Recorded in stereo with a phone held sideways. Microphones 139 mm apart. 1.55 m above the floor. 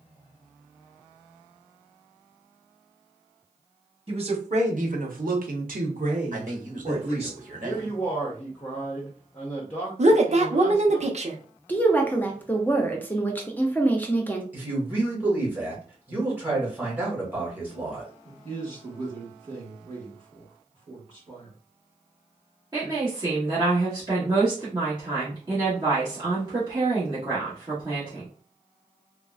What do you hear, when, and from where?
4.1 s a woman speaking: 40° right (ahead or behind), 1.0 m
6.3 s a man speaking: 65° right (ahead or behind), 1.1 m
7.6 s a man speaking: 15° left (ahead or behind), 0.7 m
10.0 s a woman speaking: 50° right (ahead or behind), 0.6 m
11.7 s a woman speaking: 15° left (ahead or behind), 0.6 m
14.5 s a man speaking: 15° right (ahead or behind), 1.6 m
18.2 s a man speaking: 50° right (ahead or behind), 2 m
22.7 s a woman speaking: 30° right (ahead or behind), 1.1 m